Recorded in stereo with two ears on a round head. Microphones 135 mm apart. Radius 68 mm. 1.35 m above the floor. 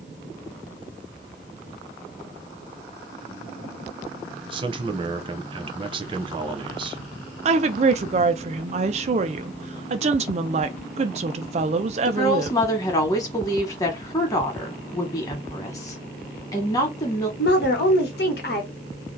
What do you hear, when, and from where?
4.5 s a man speaking: 35° right (ahead or behind), 0.6 m
7.5 s a woman speaking: 45° right (ahead or behind), 0.5 m
12.1 s a woman speaking: 20° left (ahead or behind), 1.0 m
17.4 s a woman speaking: 75° left (ahead or behind), 1.2 m